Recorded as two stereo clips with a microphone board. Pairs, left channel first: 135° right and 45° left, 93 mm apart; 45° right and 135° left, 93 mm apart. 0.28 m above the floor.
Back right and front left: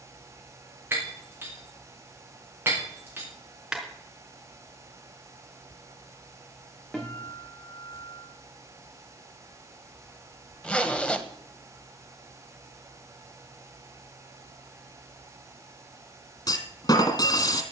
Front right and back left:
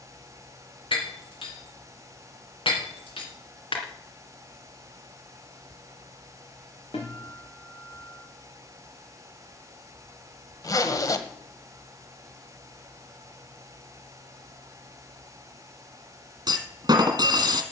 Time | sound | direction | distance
0.9 | breaking glass | 25° right | 6.5 m
3.7 | a clap | 40° right | 3 m
6.9 | a guitar | 55° right | 6 m
10.6 | a zipper | 65° right | 1.4 m
16.5 | a clunk | straight behind | 1.7 m